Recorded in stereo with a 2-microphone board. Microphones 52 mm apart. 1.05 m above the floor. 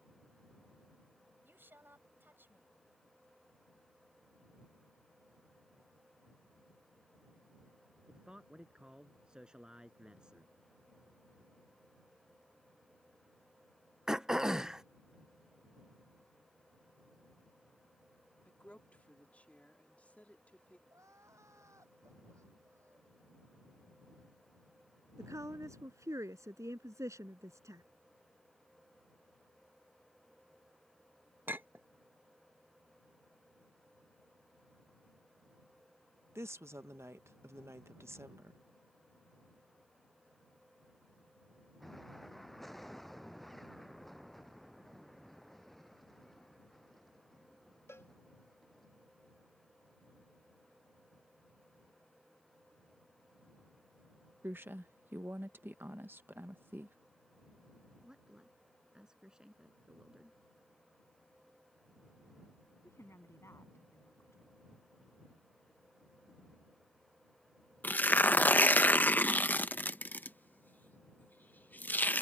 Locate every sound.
1.4 s a woman speaking: 40° right (ahead or behind)
8.1 s a man speaking: 15° right (ahead or behind)
14.1 s throat clearing: 10° right (ahead or behind)
18.4 s a woman speaking: 30° left (ahead or behind)
20.9 s crying: 75° right (ahead or behind)
25.2 s a woman speaking: 85° right
31.5 s a clink: 40° right (ahead or behind)
36.4 s a woman speaking: 60° right (ahead or behind)
41.8 s an explosion: centre (ahead or behind)
47.9 s a cowbell: 55° left (ahead or behind)
54.4 s a woman speaking: 45° right (ahead or behind)
58.0 s a woman speaking: 15° right (ahead or behind)
62.8 s a woman speaking: 65° left (ahead or behind)
67.8 s tearing paper: 35° left (ahead or behind)